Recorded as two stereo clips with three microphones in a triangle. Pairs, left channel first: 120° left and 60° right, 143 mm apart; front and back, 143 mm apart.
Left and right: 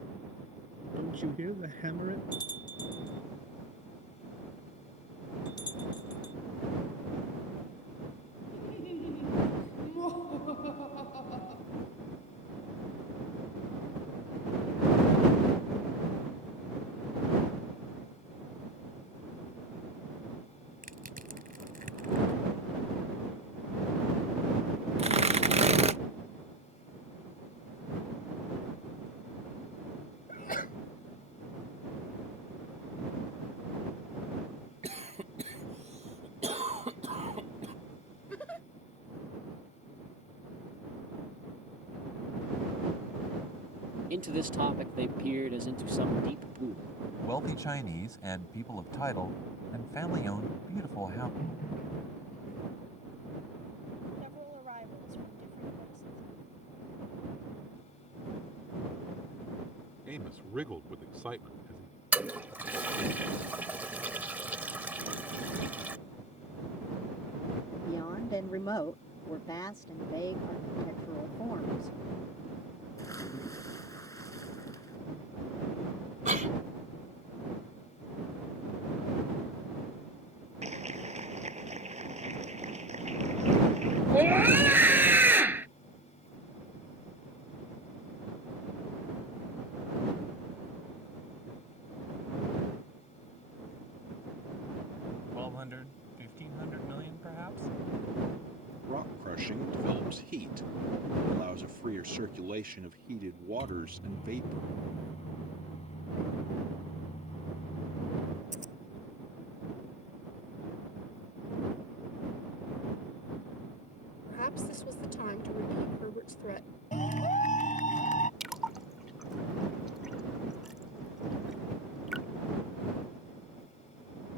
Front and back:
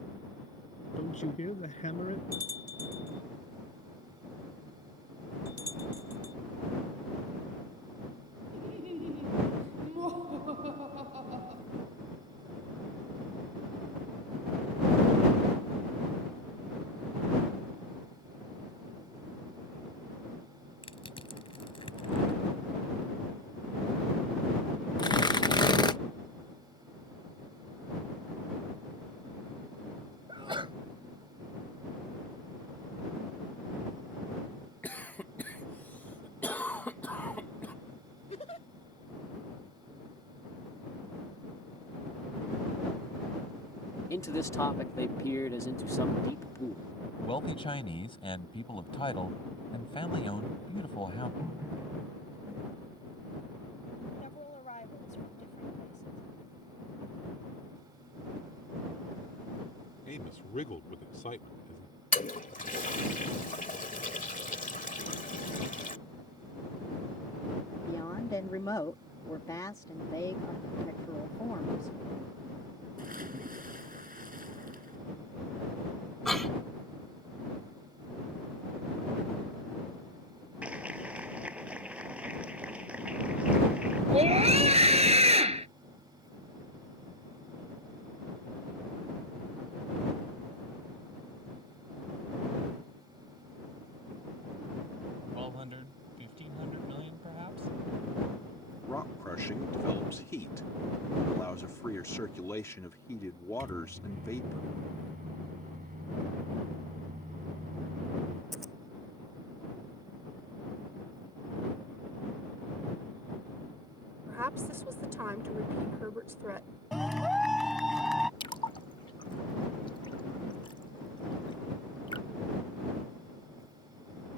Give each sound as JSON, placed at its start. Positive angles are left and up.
{"t": 1.0, "sound": "a man speaking", "azimuth_deg": -35}
{"t": 2.3, "sound": "a bell", "azimuth_deg": 180}
{"t": 8.5, "sound": "laughter", "azimuth_deg": 145}
{"t": 20.8, "sound": "crushing", "azimuth_deg": -50}
{"t": 25.0, "sound": "tearing paper", "azimuth_deg": -45}
{"t": 30.3, "sound": "a sneeze", "azimuth_deg": 125}
{"t": 34.8, "sound": "a cough", "azimuth_deg": -75}
{"t": 38.3, "sound": "a giggle", "azimuth_deg": 40}
{"t": 44.1, "sound": "a man speaking", "azimuth_deg": -70}
{"t": 47.2, "sound": "a man speaking", "azimuth_deg": 50}
{"t": 51.4, "sound": "a running tap", "azimuth_deg": 110}
{"t": 54.2, "sound": "a woman speaking", "azimuth_deg": -30}
{"t": 60.1, "sound": "a man speaking", "azimuth_deg": 20}
{"t": 62.1, "sound": "a toilet flushing", "azimuth_deg": 15}
{"t": 67.8, "sound": "a woman speaking", "azimuth_deg": 60}
{"t": 73.0, "sound": "a splash", "azimuth_deg": -175}
{"t": 76.2, "sound": "a cough", "azimuth_deg": -90}
{"t": 80.6, "sound": "a clap", "azimuth_deg": -100}
{"t": 84.1, "sound": "a scream", "azimuth_deg": -135}
{"t": 95.3, "sound": "a man speaking", "azimuth_deg": -135}
{"t": 98.9, "sound": "a man speaking", "azimuth_deg": -70}
{"t": 103.6, "sound": "a microwave", "azimuth_deg": 160}
{"t": 108.5, "sound": "scissors", "azimuth_deg": -90}
{"t": 114.3, "sound": "a woman speaking", "azimuth_deg": 105}
{"t": 116.9, "sound": "a clap", "azimuth_deg": 90}
{"t": 118.4, "sound": "a splash", "azimuth_deg": 25}